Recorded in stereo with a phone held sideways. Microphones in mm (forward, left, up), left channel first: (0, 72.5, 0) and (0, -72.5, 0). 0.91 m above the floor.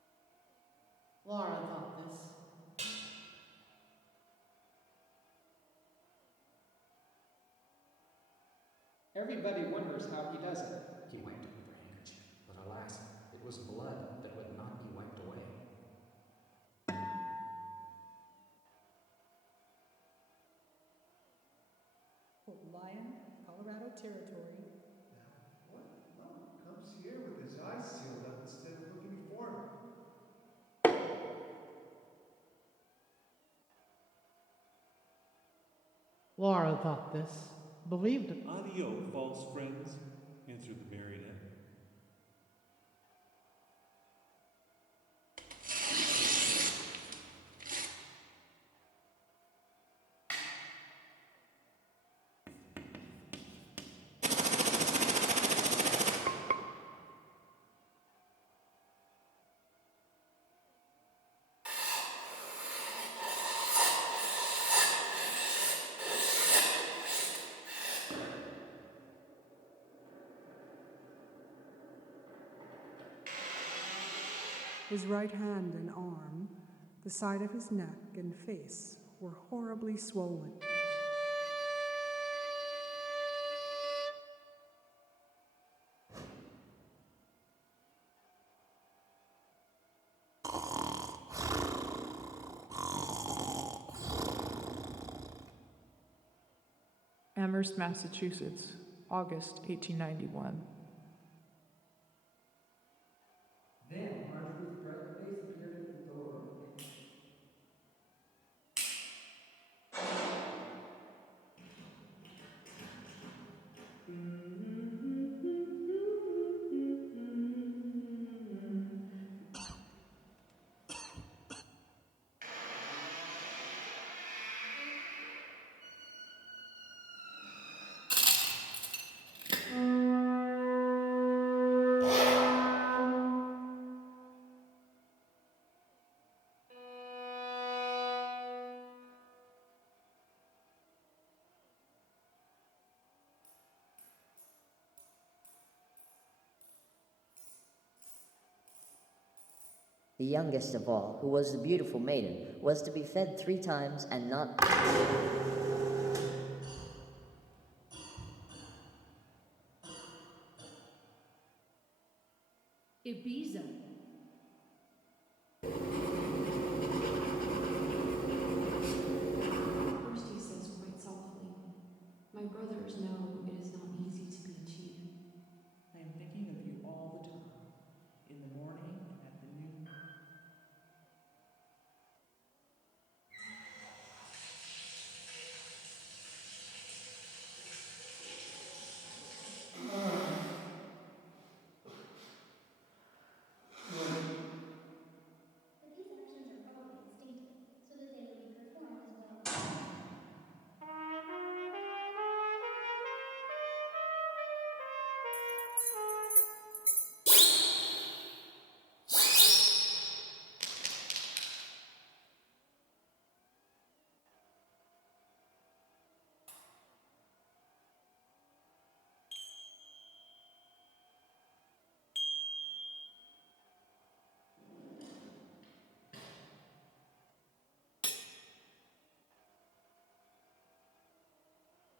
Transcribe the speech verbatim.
Laura thought this. Everybody wonders how he does it. He wiped it with her handkerchief, but alas, it was blood that would not be wiped away. Lion, Colorado Territory. Now, what monk comes here with his eyes sealed up instead of looking forward? Laura thought this, believed it. Adio, false friends, answered the marionette. His right hand and arm, the side of his neck and face were horribly swollen. Amherst, Massachusetts, August eighteen ninety-one. Then Marjorie's bright face appeared at the door. The youngest of all, who was the beautiful maiden, was to be fed three times and not... Ibiza. First he says quite softly, "My brothers know it is not easy to be achieved. I am thinking of you all the time, in the morning and at the noon."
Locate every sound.
1.2 s a man speaking: 25° right (ahead or behind), 2.5 m; by 2.7 s 50° right (ahead or behind), 2.5 m
2.8 s dishes clattering: 50° right (ahead or behind), 3 m
9.2 s a woman speaking: 55° left (ahead or behind), 1.7 m
11.1 s a man speaking: 30° left (ahead or behind), 2.5 m
16.9 s a guitar: 20° left (ahead or behind), 0.8 m
22.5 s a woman speaking: 45° right (ahead or behind), 1.5 m
25.1 s a man speaking: 80° left, 4 m
30.8 s hammering: 15° left (ahead or behind), 1.0 m
36.4 s a man speaking: 10° left (ahead or behind), 0.5 m
38.5 s a man speaking: 60° right (ahead or behind), 1.4 m
45.4 s tearing paper: 75° right (ahead or behind), 1.1 m
50.3 s a snare drum: 10° left (ahead or behind), 5.5 m
52.5 s writing: 15° right (ahead or behind), 1.2 m
54.2 s typing on a keyboard: 55° right (ahead or behind), 1.4 m
56.3 s frying: 60° right (ahead or behind), 0.5 m
61.6 s writing: 5° right (ahead or behind), 3 m
68.1 s a dropped coin: 35° right (ahead or behind), 3.5 m
73.3 s a squeak: 85° right, 3 m
74.9 s a woman speaking: 15° right (ahead or behind), 0.6 m
80.6 s a violin: centre (ahead or behind), 0.5 m
86.1 s a whoosh: 25° right (ahead or behind), 1.5 m
90.4 s snoring: 20° right (ahead or behind), 0.5 m
97.4 s a woman speaking: 10° right (ahead or behind), 0.6 m
103.8 s a man speaking: 75° left (ahead or behind), 6 m
106.8 s a clap: 5° right (ahead or behind), 6 m
109.9 s a gunshot: 20° left (ahead or behind), 4.5 m
111.6 s a rattle: 85° left, 4.5 m
114.1 s singing: 60° left (ahead or behind), 2 m
119.5 s a cough: 5° left (ahead or behind), 0.7 m
122.4 s a squeak: 80° right, 3.5 m
128.1 s a crack: 35° right (ahead or behind), 1.3 m
129.7 s a flute: 20° right (ahead or behind), 2.5 m
132.0 s a zipper: 60° left (ahead or behind), 4.5 m
136.7 s a violin: 70° right (ahead or behind), 3 m
143.4 s a dropped coin: 70° left (ahead or behind), 4.5 m
150.2 s a man speaking: 20° right (ahead or behind), 0.6 m
154.6 s a drill: 25° right (ahead or behind), 1.8 m
156.6 s a cough: 30° right (ahead or behind), 5.5 m
163.1 s a woman speaking: 5° right (ahead or behind), 1.2 m
165.6 s writing: 80° left, 1.4 m
170.0 s a woman speaking: 5° right (ahead or behind), 2.5 m
175.9 s a woman speaking: 70° left (ahead or behind), 1.9 m
179.8 s a piano: 90° left, 5.5 m
183.3 s a running tap: 5° left (ahead or behind), 6.5 m
189.7 s a cough: 40° right (ahead or behind), 4 m
195.8 s a woman speaking: 75° right (ahead or behind), 5 m
199.4 s a gunshot: 5° left (ahead or behind), 3 m
200.8 s a trumpet: 55° right (ahead or behind), 1.5 m
205.3 s a bell: 15° right (ahead or behind), 1.0 m
207.3 s a siren: 50° left (ahead or behind), 2.5 m; by 209.8 s 20° left (ahead or behind), 4.5 m
210.6 s a pop: 85° right, 3 m
216.5 s a pop: 45° right (ahead or behind), 4.5 m
219.3 s a chime: 50° left (ahead or behind), 1.0 m
224.6 s a drawer: 85° left, 5 m
228.0 s cutlery clinking: 35° left (ahead or behind), 0.8 m